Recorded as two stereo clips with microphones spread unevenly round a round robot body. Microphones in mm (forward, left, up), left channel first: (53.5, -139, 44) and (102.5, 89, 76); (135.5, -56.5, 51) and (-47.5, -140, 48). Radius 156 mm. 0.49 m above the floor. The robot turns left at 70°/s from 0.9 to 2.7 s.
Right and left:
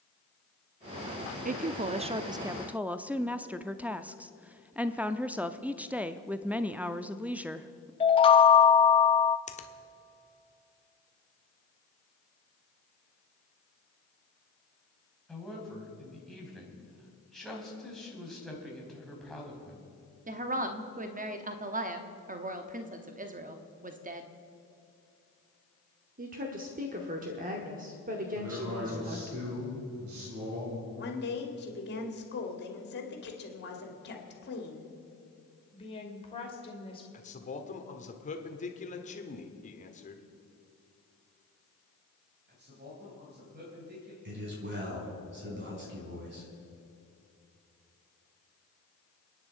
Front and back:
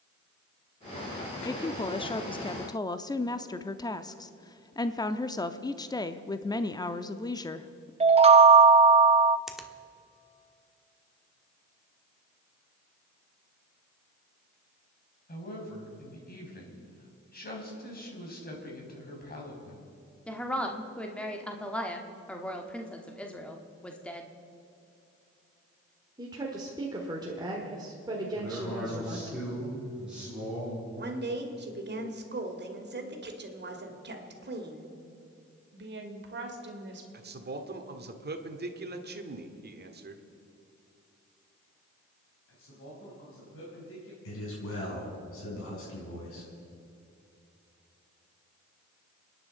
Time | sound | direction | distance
1.4 | a woman speaking | 70° left | 0.7 m
8.0 | a chime | 125° right | 0.6 m
9.5 | a finger snap | 70° right | 1.4 m
15.3 | a woman speaking | 15° right | 4.5 m
20.3 | a woman speaking | 105° left | 1.2 m
26.2 | a woman speaking | 135° left | 1.3 m
28.4 | a man speaking | 120° left | 7 m
31.0 | a woman speaking | 135° right | 2.5 m
35.7 | a woman speaking | 165° right | 2.5 m
37.1 | a man speaking | 145° right | 1.5 m
42.5 | a man speaking | 30° left | 4 m
44.2 | a man speaking | 35° left | 5.5 m